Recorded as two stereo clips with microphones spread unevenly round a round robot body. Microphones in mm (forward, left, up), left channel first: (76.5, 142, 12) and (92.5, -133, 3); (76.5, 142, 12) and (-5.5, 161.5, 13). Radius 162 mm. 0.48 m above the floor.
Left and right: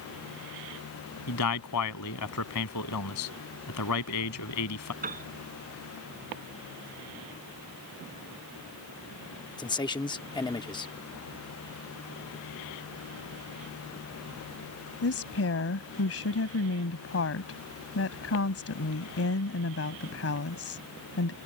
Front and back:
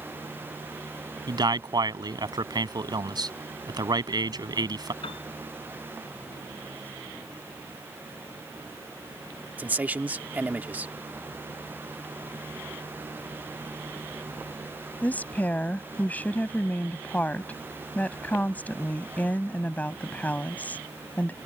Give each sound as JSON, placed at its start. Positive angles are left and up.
{"t": 1.3, "sound": "a man speaking", "azimuth_deg": 135}
{"t": 5.0, "sound": "a piano", "azimuth_deg": -25}
{"t": 9.6, "sound": "a man speaking", "azimuth_deg": 145}
{"t": 15.0, "sound": "a woman speaking", "azimuth_deg": 60}